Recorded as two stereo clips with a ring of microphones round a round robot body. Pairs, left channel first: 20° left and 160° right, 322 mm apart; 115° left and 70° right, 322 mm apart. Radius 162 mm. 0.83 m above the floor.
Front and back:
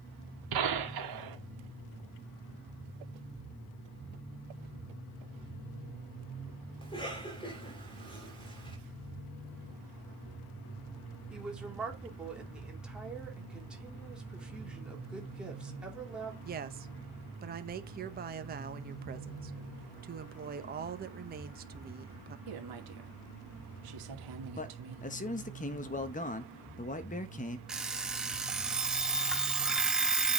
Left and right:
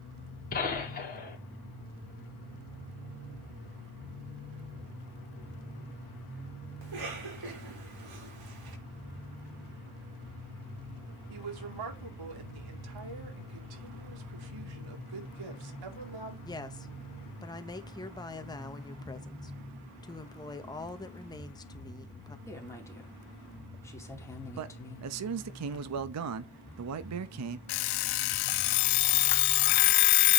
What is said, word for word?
He was remarkable in the entire and continuous profusion of good gifts ever lavished. Yes, but I make hereby a vow in your presence to employ all that remains to me. Here, my dear, she said, handing but it to me. As soon as the king was well gone, the white bear came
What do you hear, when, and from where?
0.5 s a gunshot: 175° left, 2 m
6.8 s a cough: 55° right, 2.5 m
11.3 s a woman speaking: 70° right, 2.5 m
16.4 s a woman speaking: straight behind, 0.9 m
22.5 s a woman speaking: 165° right, 2.5 m
24.6 s a man speaking: 40° right, 0.6 m
27.7 s an alarm clock: 115° left, 0.6 m